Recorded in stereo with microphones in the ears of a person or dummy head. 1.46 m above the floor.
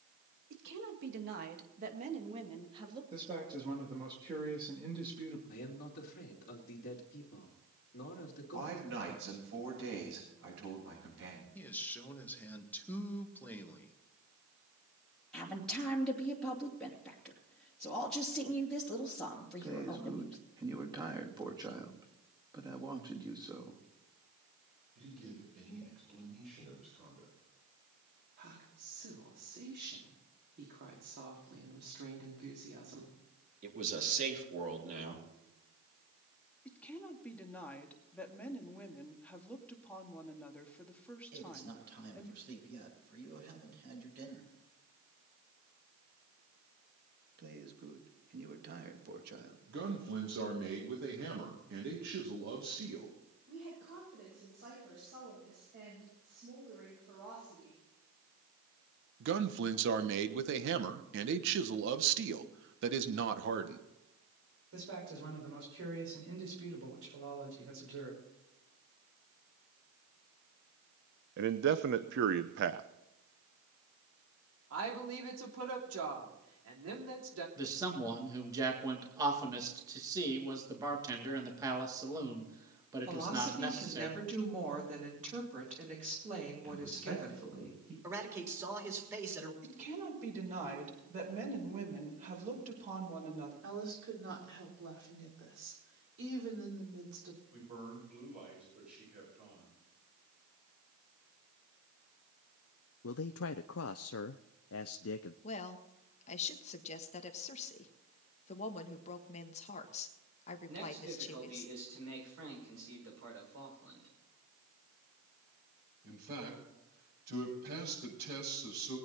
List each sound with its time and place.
0.5 s a woman speaking: 75° right (ahead or behind), 2.5 m; by 3.0 s 25° right (ahead or behind), 2.5 m
3.1 s a man speaking: 25° right (ahead or behind), 2.5 m
5.5 s a man speaking: 55° left (ahead or behind), 2.5 m
8.5 s a man speaking: 70° right (ahead or behind), 7 m
11.6 s a man speaking: 10° left (ahead or behind), 2 m
15.3 s a woman speaking: 5° left (ahead or behind), 2.5 m
19.6 s a man speaking: 20° right (ahead or behind), 2.0 m
24.9 s a man speaking: 45° right (ahead or behind), 5 m
28.4 s a woman speaking: 50° right (ahead or behind), 2.5 m
33.6 s a man speaking: 45° right (ahead or behind), 3.5 m
36.6 s a woman speaking: 10° left (ahead or behind), 2 m
41.3 s a man speaking: 55° right (ahead or behind), 6 m
47.4 s a man speaking: 55° right (ahead or behind), 2.5 m
49.7 s a man speaking: 60° right (ahead or behind), 2 m
53.5 s a woman speaking: 55° right (ahead or behind), 8.5 m
59.2 s a man speaking: 70° right (ahead or behind), 1.2 m
64.7 s a man speaking: 70° right (ahead or behind), 5 m
71.4 s a man speaking: 60° right (ahead or behind), 0.6 m
74.7 s a woman speaking: 85° right, 3 m
77.6 s a man speaking: 20° right (ahead or behind), 2 m
83.1 s a woman speaking: 35° right (ahead or behind), 3.5 m
86.6 s a man speaking: 60° right (ahead or behind), 7 m
88.0 s a man speaking: 15° right (ahead or behind), 4 m
89.6 s a woman speaking: 40° right (ahead or behind), 6 m
93.6 s a woman speaking: 65° right (ahead or behind), 3.5 m
97.5 s a man speaking: 40° right (ahead or behind), 6.5 m
103.0 s a man speaking: 70° left (ahead or behind), 0.5 m
105.4 s a woman speaking: 40° left (ahead or behind), 1.5 m
110.7 s a man speaking: 70° right (ahead or behind), 6 m
116.0 s a man speaking: 55° right (ahead or behind), 6 m